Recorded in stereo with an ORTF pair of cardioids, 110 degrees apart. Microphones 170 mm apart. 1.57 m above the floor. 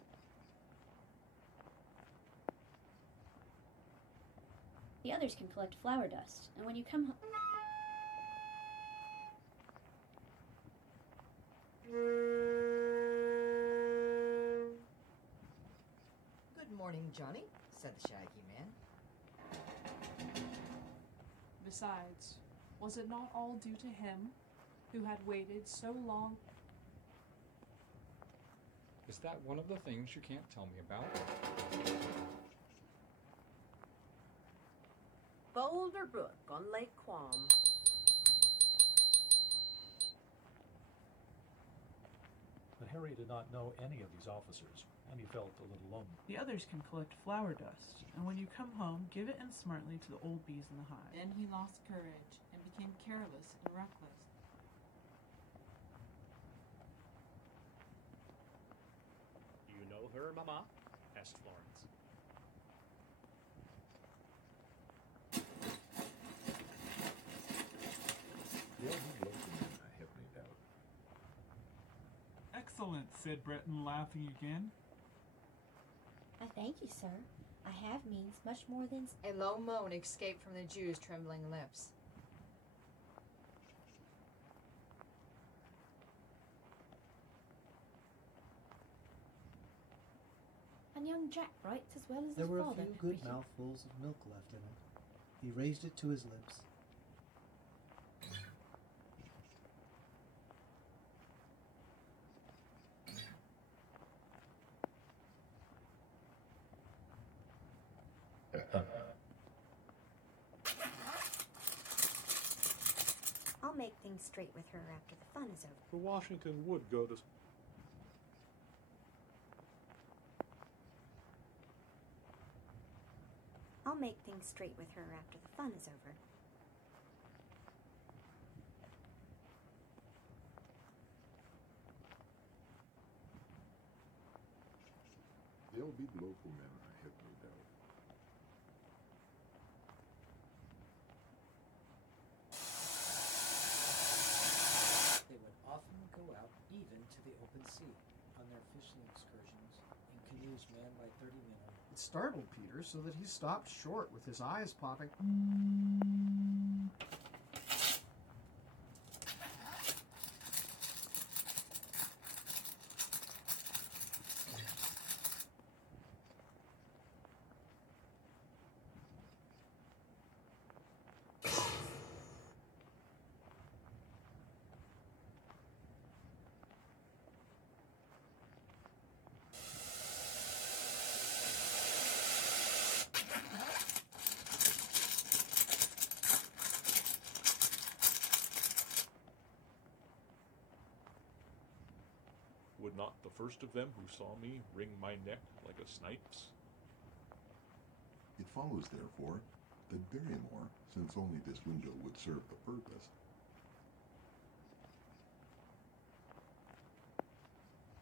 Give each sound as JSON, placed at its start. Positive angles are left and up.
{"t": 5.0, "sound": "a woman speaking", "azimuth_deg": -35, "distance_m": 0.6}
{"t": 7.2, "sound": "a flute", "azimuth_deg": -55, "distance_m": 0.6}
{"t": 11.8, "sound": "a flute", "azimuth_deg": -50, "distance_m": 0.6}
{"t": 16.5, "sound": "a man speaking", "azimuth_deg": 25, "distance_m": 0.7}
{"t": 19.4, "sound": "knocking", "azimuth_deg": -65, "distance_m": 0.8}
{"t": 21.6, "sound": "a woman speaking", "azimuth_deg": -65, "distance_m": 0.8}
{"t": 29.1, "sound": "a man speaking", "azimuth_deg": -55, "distance_m": 0.6}
{"t": 31.0, "sound": "knocking", "azimuth_deg": -70, "distance_m": 0.6}
{"t": 35.5, "sound": "a woman speaking", "azimuth_deg": -15, "distance_m": 0.6}
{"t": 37.3, "sound": "a bell", "azimuth_deg": -60, "distance_m": 0.6}
{"t": 42.8, "sound": "a man speaking", "azimuth_deg": 10, "distance_m": 0.7}
{"t": 46.3, "sound": "a woman speaking", "azimuth_deg": 10, "distance_m": 0.8}
{"t": 51.1, "sound": "a woman speaking", "azimuth_deg": -65, "distance_m": 0.9}
{"t": 59.7, "sound": "a man speaking", "azimuth_deg": -60, "distance_m": 0.6}
{"t": 65.3, "sound": "a rattle", "azimuth_deg": -65, "distance_m": 0.8}
{"t": 68.8, "sound": "a man speaking", "azimuth_deg": 0, "distance_m": 0.7}
{"t": 72.5, "sound": "a man speaking", "azimuth_deg": 10, "distance_m": 0.8}
{"t": 76.4, "sound": "a woman speaking", "azimuth_deg": -45, "distance_m": 0.7}
{"t": 79.2, "sound": "a woman speaking", "azimuth_deg": 0, "distance_m": 0.6}
{"t": 91.0, "sound": "a woman speaking", "azimuth_deg": -55, "distance_m": 0.7}
{"t": 92.4, "sound": "a man speaking", "azimuth_deg": -30, "distance_m": 0.6}
{"t": 98.2, "sound": "a guitar", "azimuth_deg": -60, "distance_m": 0.6}
{"t": 103.1, "sound": "a guitar", "azimuth_deg": -65, "distance_m": 0.8}
{"t": 108.5, "sound": "laughter", "azimuth_deg": -60, "distance_m": 0.7}
{"t": 110.7, "sound": "a zipper", "azimuth_deg": -10, "distance_m": 0.6}
{"t": 113.6, "sound": "a woman speaking", "azimuth_deg": 15, "distance_m": 0.6}
{"t": 115.9, "sound": "a man speaking", "azimuth_deg": -65, "distance_m": 0.5}
{"t": 123.8, "sound": "a woman speaking", "azimuth_deg": -10, "distance_m": 0.5}
{"t": 135.7, "sound": "a man speaking", "azimuth_deg": -25, "distance_m": 0.7}
{"t": 142.5, "sound": "boiling", "azimuth_deg": 15, "distance_m": 0.8}
{"t": 145.3, "sound": "a man speaking", "azimuth_deg": -70, "distance_m": 0.9}
{"t": 151.9, "sound": "a man speaking", "azimuth_deg": 15, "distance_m": 0.8}
{"t": 155.2, "sound": "a pop", "azimuth_deg": 10, "distance_m": 0.7}
{"t": 157.0, "sound": "tearing paper", "azimuth_deg": -35, "distance_m": 0.6}
{"t": 159.3, "sound": "a zipper", "azimuth_deg": 10, "distance_m": 0.8}
{"t": 164.5, "sound": "a guitar", "azimuth_deg": -5, "distance_m": 0.6}
{"t": 171.4, "sound": "an explosion", "azimuth_deg": 20, "distance_m": 0.6}
{"t": 179.5, "sound": "boiling", "azimuth_deg": -70, "distance_m": 0.8}
{"t": 183.1, "sound": "a zipper", "azimuth_deg": 60, "distance_m": 0.5}
{"t": 192.8, "sound": "a man speaking", "azimuth_deg": -45, "distance_m": 0.5}
{"t": 198.4, "sound": "a man speaking", "azimuth_deg": -65, "distance_m": 0.8}